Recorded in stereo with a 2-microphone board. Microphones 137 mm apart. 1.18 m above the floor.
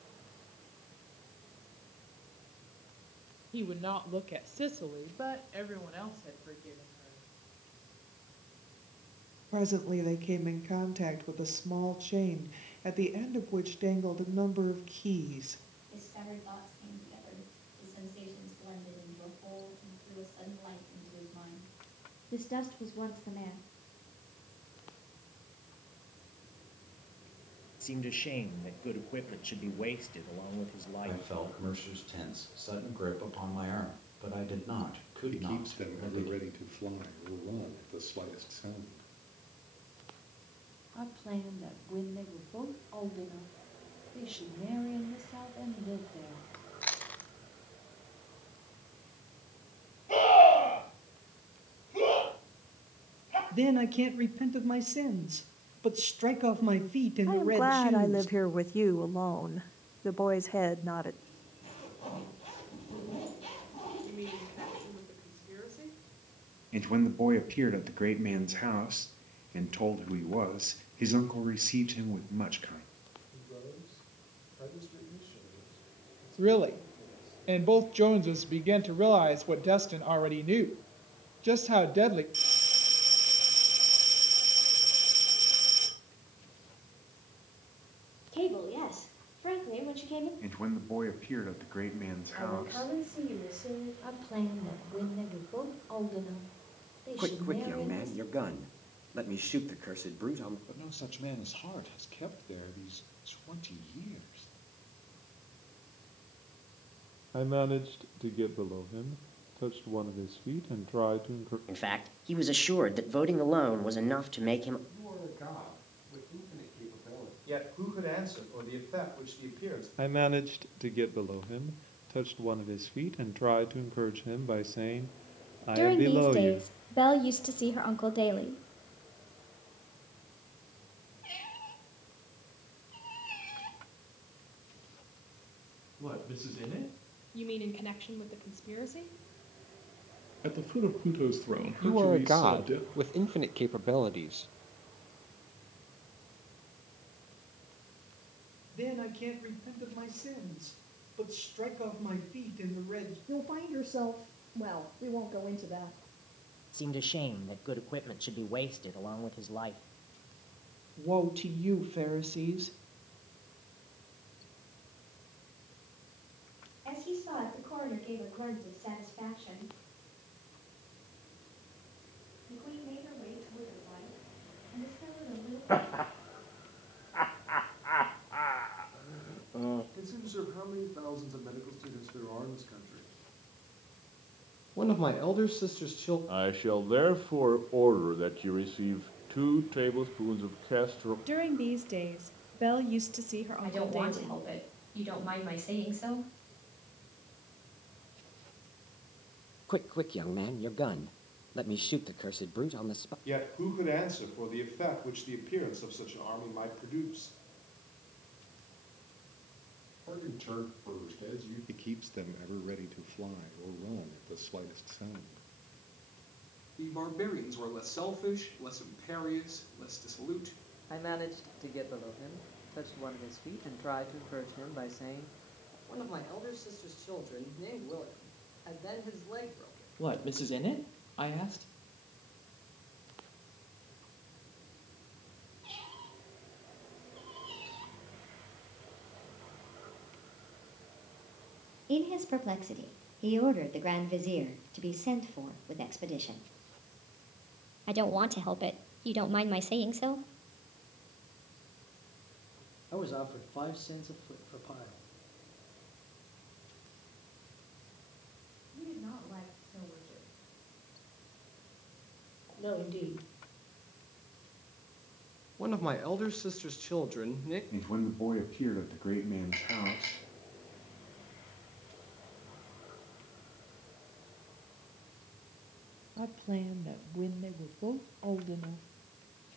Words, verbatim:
He would not look at Cicely, but everyone else had forgiven her. Presently they came in contact with a small chain, at the end of which dangled a number of keys. His scattered thoughts came together. His sensations blended into a whole and threw a sudden light into his mind. This dust was once the man. It seemed a shame that good equipment should be wasted along with his life. I felt Mercer's tense, sudden grip upon my arm, but I did not, could he not. He keeps them ever ready to fly or run at the slightest sound. I planned that when they were both old enough, they should marry in the South and live there. Then I can't repent of my sins, but strike off my feet in the red shoes. I am glad I live here with you alone. The boy's head nodded. You mean in connection with the conspiracy? And when the boy appeared at the great man's house and told who he was, his uncle received him with much kindness. Really? And both Joneses began to realize what Destin already knew, just how deadly... Cable, yes. Frankly, when she came in... And when the boy appeared at the great man's house... I will come and see you as soon as I planned that when they were both old enough, they quick, should quick, marry young man, your gun. Let me shoot the cursed brute. I'm... But no such man as Hart has kept there these twenty years. I managed to get below him, touched one of his feet, and tried to encourage... In fact, he was assured that voting alone was enough to make him... You are a god with infinite capability. Yet who could answer for the effect which the appearance... I managed to get below him, touched one of his feet, and tried to encourage him by saying, I During am below these days, you. Belle used to see her uncle daily. What, Missus Innet? You mean in connection with the conspiracy? At the foot of Pluto's throne, you Hercules are a god said, with infinite capabilities. Then I can't repent of my sins, but strike off my feet in the red... You'll find yourself... Well, we won't go into that. It seemed a shame that good equipment should be wasted along with his life. Woe to you, Pharisees. As he saw it, the coroner gave a grunt of satisfaction. The queen made her way toward her wife and discovered a little... Consider, sir, how many thousands of medical students there are in this country. One of my elder sister's children... I shall therefore order that you receive two tablespoons of castor... During these days, Belle used to see her uncle daily. I don't want to help it. You don't mind my saying so? Quick, quick, young man, your gun. Let me shoot the cursed brute on the spot. Yet who could answer for the effect which the appearance of such an army might produce? Harden turf first, as you... He keeps them ever ready to fly or run at the slightest sound. The barbarians were less selfish, less imperious, less dissolute. I managed to get below him, touched one of his feet, and tried to encourage him by saying, one of my elder sister's children, named William, had then his leg broken. What, Missus Innet? I asked. In his perplexity, he ordered the Grand Vizier to be sent for with expedition. I don't want to help it. You don't mind my saying so? I was offered five cents a foot for pile. You did not like Snow Wizard. No, indeed. One of my elder sister's children, Nick... And when the boy appeared at the great man's house... I planned that when they were both old enough,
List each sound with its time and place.
3.5 s a woman speaking: 35° right (ahead or behind), 1.8 m; by 7.2 s centre (ahead or behind), 4 m
9.5 s a woman speaking: 65° right (ahead or behind), 1.6 m
15.9 s a woman speaking: 45° right (ahead or behind), 10 m
22.3 s a woman speaking: 85° left, 1.8 m
27.8 s a man speaking: 90° left, 1.2 m
31.1 s a man speaking: 40° right (ahead or behind), 4.5 m
35.3 s a man speaking: 80° right, 3 m
41.0 s a woman speaking: 5° right (ahead or behind), 3 m
46.5 s chewing: 10° left (ahead or behind), 0.9 m
50.1 s a scream: 70° left (ahead or behind), 7 m
53.5 s a man speaking: 60° right (ahead or behind), 1.4 m
57.3 s a woman speaking: 15° left (ahead or behind), 0.5 m
61.2 s a zipper: 50° left (ahead or behind), 5.5 m
64.0 s a woman speaking: 15° right (ahead or behind), 4.5 m
66.7 s a man speaking: 80° right, 1.6 m
73.3 s a man speaking: 30° left (ahead or behind), 5.5 m
76.4 s a woman speaking: 55° right (ahead or behind), 1.1 m
82.3 s a bell: 65° right (ahead or behind), 0.9 m
88.3 s a woman speaking: 50° left (ahead or behind), 4 m
90.4 s a man speaking: 15° left (ahead or behind), 2.5 m
92.3 s a woman speaking: 5° right (ahead or behind), 5 m
94.0 s a woman speaking: centre (ahead or behind), 4 m
97.2 s a man speaking: 20° right (ahead or behind), 1.8 m
100.7 s a man speaking: 50° left (ahead or behind), 1.9 m
107.3 s a man speaking: 45° right (ahead or behind), 0.7 m
111.7 s a man speaking: centre (ahead or behind), 1.5 m
114.9 s a man speaking: 15° left (ahead or behind), 6 m
117.5 s a man speaking: 35° right (ahead or behind), 6 m
120.0 s a man speaking: 70° right (ahead or behind), 0.8 m
125.8 s a woman speaking: 35° left (ahead or behind), 1.4 m
131.2 s a squeak: 85° left, 1.1 m
136.0 s a woman speaking: 10° right (ahead or behind), 9.5 m
137.3 s a woman speaking: 50° left (ahead or behind), 2.0 m
140.4 s a man speaking: 85° right, 1.2 m
141.8 s a man speaking: 50° right (ahead or behind), 0.6 m
148.7 s a man speaking: 65° right (ahead or behind), 5 m
153.3 s a woman speaking: 75° right (ahead or behind), 1.4 m
156.7 s a man speaking: 35° left (ahead or behind), 1.0 m
161.0 s a woman speaking: 45° right (ahead or behind), 1.3 m
166.8 s a woman speaking: 45° right (ahead or behind), 9.5 m
172.5 s a woman speaking: 5° right (ahead or behind), 7 m
175.7 s laughter: 25° left (ahead or behind), 1.1 m
179.9 s a man speaking: 25° right (ahead or behind), 3.5 m
184.8 s a man speaking: 35° left (ahead or behind), 1.3 m
186.3 s a man speaking: 40° right (ahead or behind), 0.9 m
191.3 s a woman speaking: 60° right (ahead or behind), 1.3 m
193.6 s a woman speaking: 10° right (ahead or behind), 9 m
199.7 s a man speaking: 35° left (ahead or behind), 0.6 m
203.2 s a man speaking: 65° left (ahead or behind), 4 m
210.1 s a man speaking: 40° right (ahead or behind), 9.5 m
211.7 s a man speaking: 70° right (ahead or behind), 1.2 m
216.8 s a man speaking: 25° left (ahead or behind), 4 m
220.9 s a man speaking: 25° left (ahead or behind), 2 m
225.9 s a man speaking: 25° left (ahead or behind), 4 m
230.0 s a woman speaking: 45° left (ahead or behind), 2.0 m
235.6 s a squeak: 45° right (ahead or behind), 2.5 m
241.9 s a woman speaking: 60° right (ahead or behind), 2 m
247.9 s a woman speaking: 45° right (ahead or behind), 0.8 m
252.9 s a man speaking: 40° left (ahead or behind), 2 m
258.7 s a woman speaking: 10° right (ahead or behind), 7 m
262.5 s a woman speaking: 50° left (ahead or behind), 5 m
265.6 s a man speaking: 5° left (ahead or behind), 1.1 m
267.7 s a man speaking: 40° left (ahead or behind), 1.8 m
269.5 s tapping: 20° right (ahead or behind), 8.5 m
276.2 s a woman speaking: 70° right (ahead or behind), 1.1 m